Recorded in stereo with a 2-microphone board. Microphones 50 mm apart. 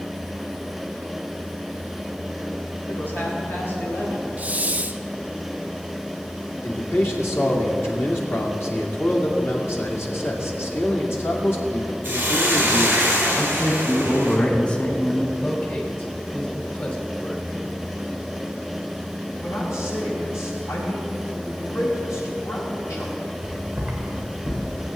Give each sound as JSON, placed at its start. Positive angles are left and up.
{"t": 2.9, "sound": "a man speaking", "side_deg": 45, "distance_m": 5.0}
{"t": 4.4, "sound": "a hiss", "side_deg": -30, "distance_m": 0.6}
{"t": 6.6, "sound": "a man speaking", "side_deg": 55, "distance_m": 2.0}
{"t": 12.0, "sound": "a hiss", "side_deg": -40, "distance_m": 3.5}
{"t": 13.4, "sound": "a man speaking", "side_deg": 35, "distance_m": 3.0}
{"t": 15.4, "sound": "a man speaking", "side_deg": 40, "distance_m": 2.5}
{"t": 19.4, "sound": "a man speaking", "side_deg": 85, "distance_m": 4.5}
{"t": 23.4, "sound": "footsteps", "side_deg": -25, "distance_m": 4.0}